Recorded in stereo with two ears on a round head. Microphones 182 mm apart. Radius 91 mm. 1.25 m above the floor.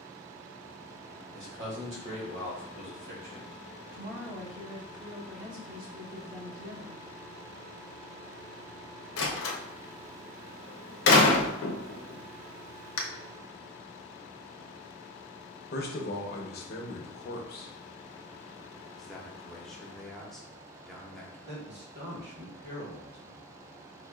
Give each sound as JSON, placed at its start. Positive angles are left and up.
{"t": 1.3, "sound": "a man speaking", "side_deg": -65, "distance_m": 1.3}
{"t": 3.9, "sound": "a woman speaking", "side_deg": -45, "distance_m": 1.1}
{"t": 9.2, "sound": "a door slam", "side_deg": 75, "distance_m": 0.7}
{"t": 15.7, "sound": "a man speaking", "side_deg": 50, "distance_m": 0.7}
{"t": 18.9, "sound": "a man speaking", "side_deg": 0, "distance_m": 0.8}
{"t": 21.5, "sound": "a man speaking", "side_deg": -55, "distance_m": 1.0}